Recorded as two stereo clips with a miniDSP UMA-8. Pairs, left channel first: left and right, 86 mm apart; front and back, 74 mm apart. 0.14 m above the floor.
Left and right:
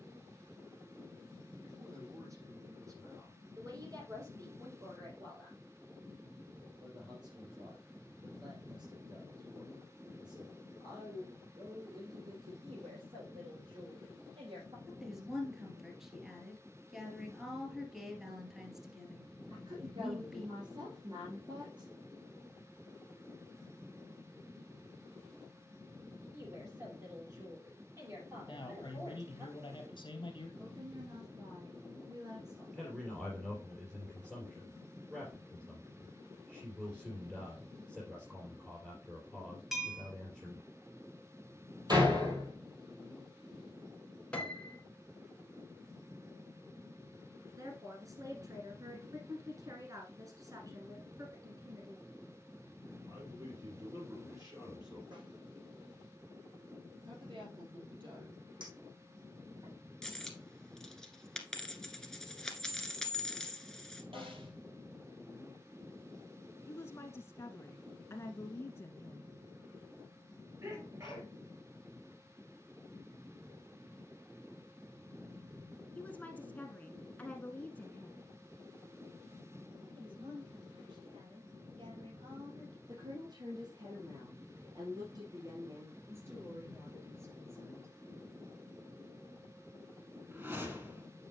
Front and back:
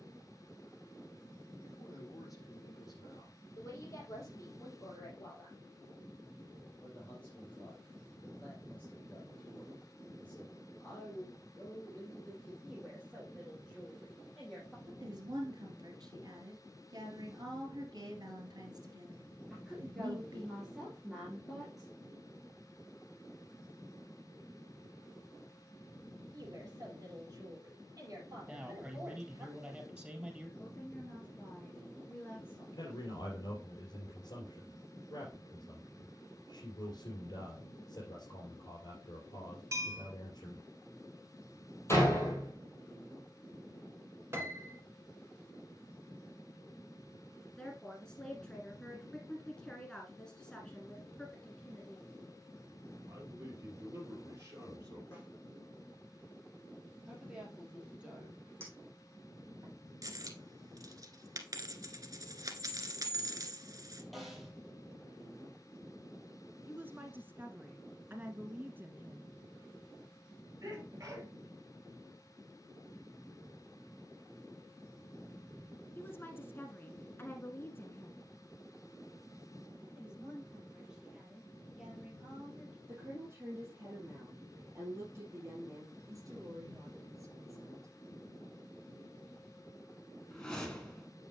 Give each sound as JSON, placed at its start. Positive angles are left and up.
{"t": 1.6, "sound": "a man speaking", "azimuth_deg": -40, "distance_m": 4.0}
{"t": 3.5, "sound": "a woman speaking", "azimuth_deg": -45, "distance_m": 4.0}
{"t": 6.7, "sound": "a man speaking", "azimuth_deg": -70, "distance_m": 3.0}
{"t": 12.6, "sound": "a woman speaking", "azimuth_deg": -95, "distance_m": 5.5}
{"t": 14.9, "sound": "a woman speaking", "azimuth_deg": -175, "distance_m": 2.5}
{"t": 19.5, "sound": "a woman speaking", "azimuth_deg": -95, "distance_m": 2.5}
{"t": 26.3, "sound": "a woman speaking", "azimuth_deg": -140, "distance_m": 4.0}
{"t": 28.5, "sound": "a man speaking", "azimuth_deg": 115, "distance_m": 2.5}
{"t": 30.6, "sound": "a woman speaking", "azimuth_deg": -55, "distance_m": 2.5}
{"t": 32.7, "sound": "a man speaking", "azimuth_deg": -20, "distance_m": 3.0}
{"t": 39.7, "sound": "a bell", "azimuth_deg": -175, "distance_m": 1.3}
{"t": 41.9, "sound": "a door slam", "azimuth_deg": -55, "distance_m": 3.0}
{"t": 44.3, "sound": "a piano", "azimuth_deg": 160, "distance_m": 1.8}
{"t": 47.6, "sound": "a woman speaking", "azimuth_deg": -75, "distance_m": 1.4}
{"t": 53.1, "sound": "a man speaking", "azimuth_deg": -130, "distance_m": 3.5}
{"t": 55.1, "sound": "a snare drum", "azimuth_deg": -60, "distance_m": 5.0}
{"t": 57.0, "sound": "a woman speaking", "azimuth_deg": -105, "distance_m": 4.0}
{"t": 58.6, "sound": "a clink", "azimuth_deg": -120, "distance_m": 4.0}
{"t": 60.0, "sound": "a dropped coin", "azimuth_deg": 170, "distance_m": 1.0}
{"t": 64.1, "sound": "a snare drum", "azimuth_deg": -90, "distance_m": 2.5}
{"t": 66.7, "sound": "a woman speaking", "azimuth_deg": 130, "distance_m": 1.5}
{"t": 70.6, "sound": "a sneeze", "azimuth_deg": -140, "distance_m": 3.5}
{"t": 76.0, "sound": "a woman speaking", "azimuth_deg": 30, "distance_m": 1.3}
{"t": 79.8, "sound": "a woman speaking", "azimuth_deg": -100, "distance_m": 3.5}
{"t": 82.9, "sound": "a woman speaking", "azimuth_deg": -125, "distance_m": 3.0}
{"t": 86.0, "sound": "a woman speaking", "azimuth_deg": -145, "distance_m": 3.0}
{"t": 90.3, "sound": "a whoosh", "azimuth_deg": -70, "distance_m": 1.6}